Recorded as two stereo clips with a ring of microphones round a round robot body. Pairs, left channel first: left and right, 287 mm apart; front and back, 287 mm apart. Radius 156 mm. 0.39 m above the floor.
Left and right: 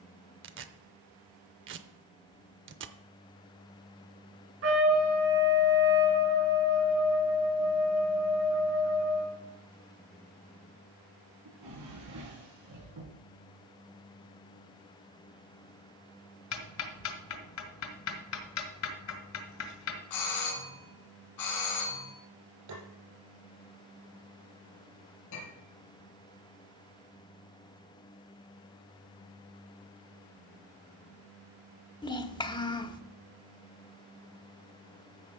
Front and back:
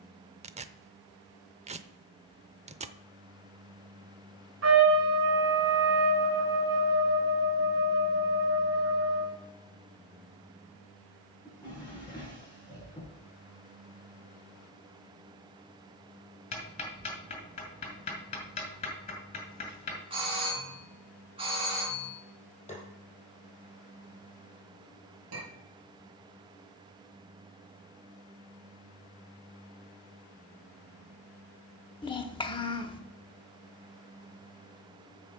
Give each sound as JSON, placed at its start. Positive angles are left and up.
{"t": 0.4, "sound": "tearing paper", "azimuth_deg": -120, "distance_m": 0.6}
{"t": 4.6, "sound": "a trumpet", "azimuth_deg": -140, "distance_m": 2.0}
{"t": 11.4, "sound": "a drawer", "azimuth_deg": -75, "distance_m": 7.0}
{"t": 16.5, "sound": "ticking", "azimuth_deg": 70, "distance_m": 2.0}
{"t": 20.1, "sound": "a doorbell", "azimuth_deg": 105, "distance_m": 4.5}
{"t": 22.7, "sound": "tapping", "azimuth_deg": -70, "distance_m": 5.0}
{"t": 25.3, "sound": "a clink", "azimuth_deg": 130, "distance_m": 4.5}
{"t": 32.0, "sound": "a child speaking", "azimuth_deg": 45, "distance_m": 0.9}